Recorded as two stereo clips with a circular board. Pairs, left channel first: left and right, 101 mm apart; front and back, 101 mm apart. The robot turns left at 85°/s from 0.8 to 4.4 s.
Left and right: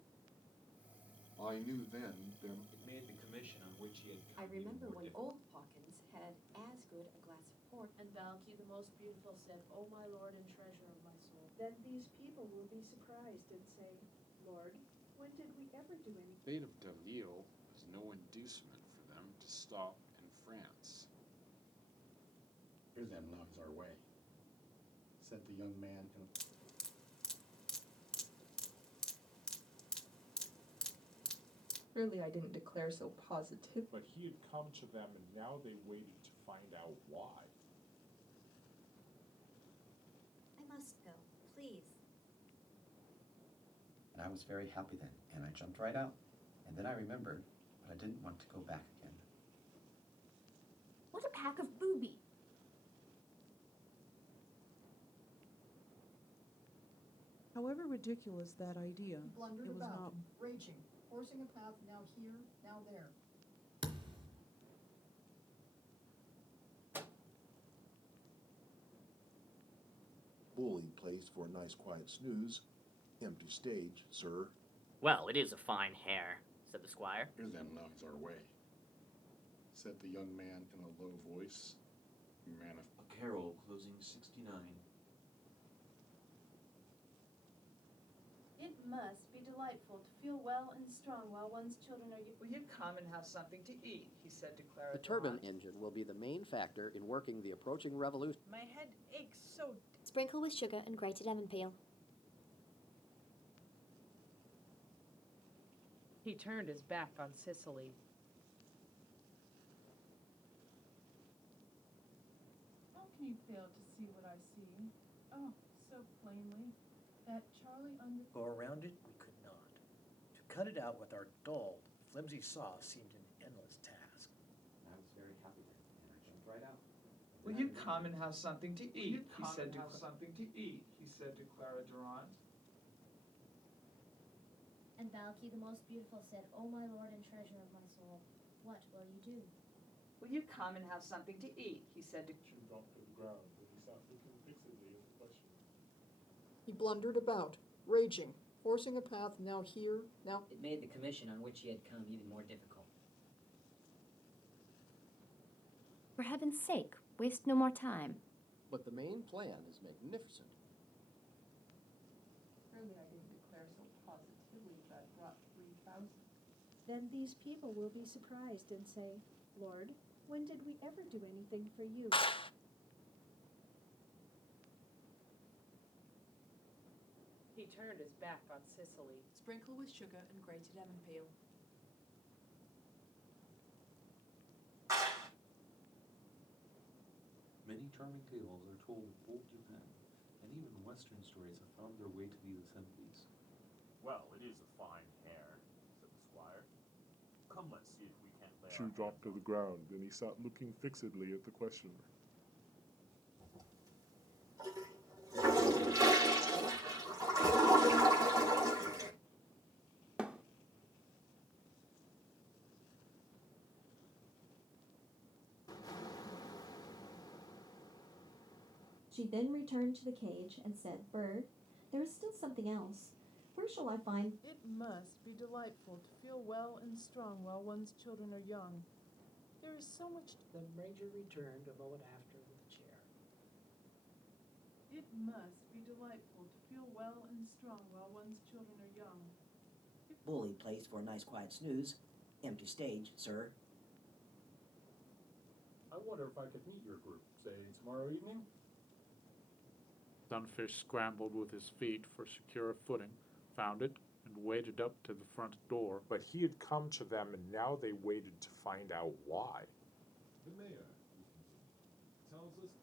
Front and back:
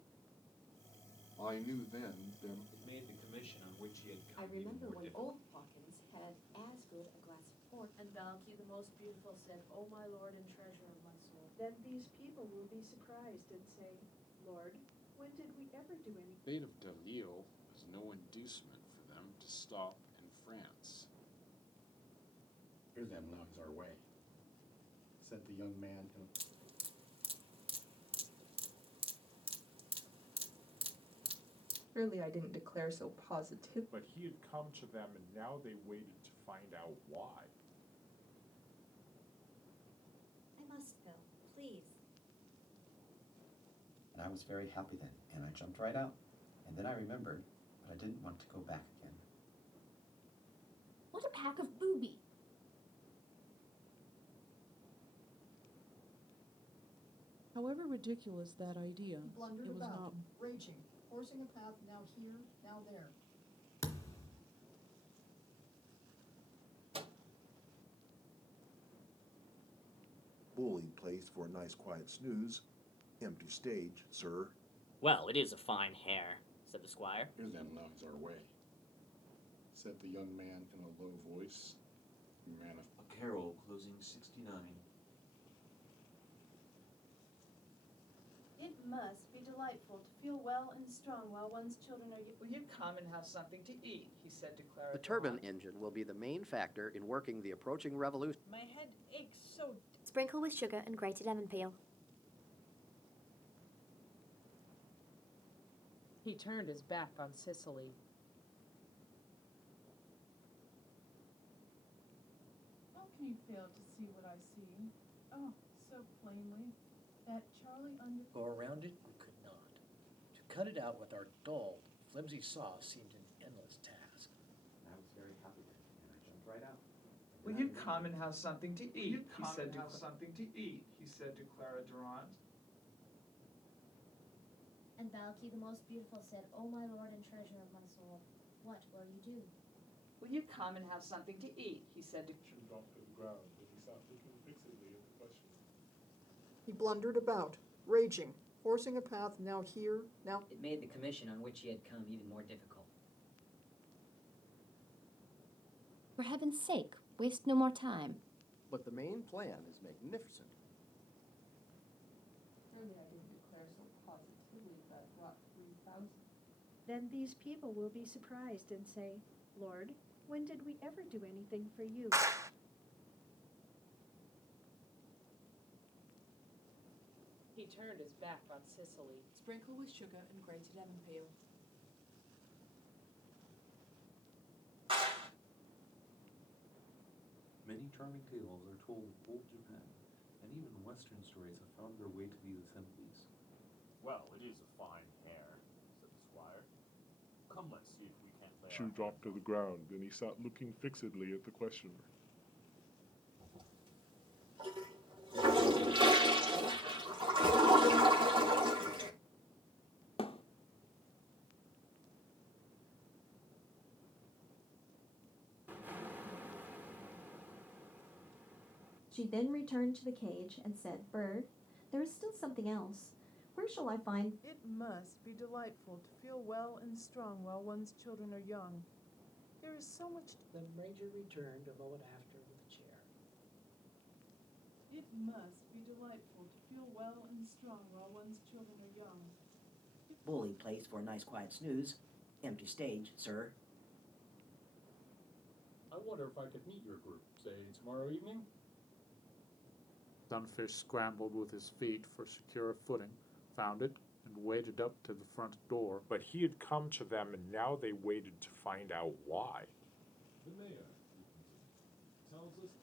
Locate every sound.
1.4 s a man speaking: 80° left, 2 m; by 2.6 s 25° right, 2 m
2.7 s a man speaking: 50° left, 3 m; by 5.4 s 95° right, 3 m
4.4 s a woman speaking: 40° right, 2.5 m; by 7.9 s 45° right, 2.5 m
8.0 s a woman speaking: 65° right, 6.5 m
11.6 s a woman speaking: 95° right, 4.5 m
16.5 s a man speaking: 40° right, 1.0 m
22.9 s a man speaking: 75° right, 4 m
26.4 s dripping: 175° left, 1.2 m
31.9 s a woman speaking: 125° right, 2 m
33.9 s a man speaking: 110° right, 1.3 m
40.6 s a woman speaking: straight behind, 3 m
44.1 s a man speaking: 50° right, 4 m
51.1 s a woman speaking: 155° right, 1.4 m
57.5 s a woman speaking: 145° left, 0.7 m
59.2 s a woman speaking: 45° right, 4.5 m
63.8 s a thud: 55° right, 2.5 m
66.9 s a microwave: 160° right, 1.1 m
70.5 s a man speaking: 120° right, 1.1 m
75.0 s a man speaking: 15° right, 0.8 m
77.4 s a man speaking: 175° left, 1.8 m
83.0 s a man speaking: 60° right, 7 m
88.6 s a woman speaking: 50° right, 4.5 m
92.4 s a woman speaking: 145° right, 3 m
94.9 s a man speaking: 95° left, 0.5 m
98.5 s a woman speaking: 30° right, 1.6 m
100.1 s a woman speaking: 110° left, 0.8 m
106.2 s a woman speaking: 20° right, 0.5 m
112.9 s a woman speaking: 50° right, 6.5 m
118.3 s a man speaking: 155° left, 1.3 m
124.8 s a man speaking: 70° right, 4 m
127.5 s a woman speaking: 65° right, 3 m
129.0 s a woman speaking: 85° right, 5 m
135.0 s a woman speaking: 60° right, 7 m
140.2 s a woman speaking: 160° right, 3 m
142.4 s a man speaking: 80° right, 6 m
146.7 s a woman speaking: 120° left, 1.0 m
150.5 s a man speaking: 80° right, 5 m
156.2 s a woman speaking: 160° left, 0.8 m
158.7 s a man speaking: 60° right, 0.8 m
162.7 s a woman speaking: 35° right, 2 m
166.9 s a woman speaking: 105° right, 1.3 m
172.1 s a clap: 120° left, 0.5 m
177.6 s a woman speaking: 160° right, 2.5 m
179.3 s a woman speaking: 175° right, 1.9 m
184.9 s a clap: 150° right, 3.5 m
187.6 s a man speaking: 65° right, 3.5 m
194.0 s a man speaking: 35° right, 5.5 m
198.7 s a man speaking: 70° right, 0.5 m
203.4 s a toilet flushing: 145° right, 2.0 m
210.2 s a thud: 10° right, 0.7 m
215.7 s an explosion: 120° left, 1.1 m
219.1 s a woman speaking: 80° right, 1.2 m
224.4 s a woman speaking: 55° left, 0.7 m
230.5 s a man speaking: 155° right, 3.5 m
234.9 s a woman speaking: 165° right, 2.5 m
240.2 s a man speaking: 105° right, 2 m
245.9 s a man speaking: 35° right, 4.5 m
250.3 s a man speaking: 25° left, 0.6 m
256.1 s a man speaking: 60° left, 0.6 m
260.4 s a man speaking: 35° right, 3.5 m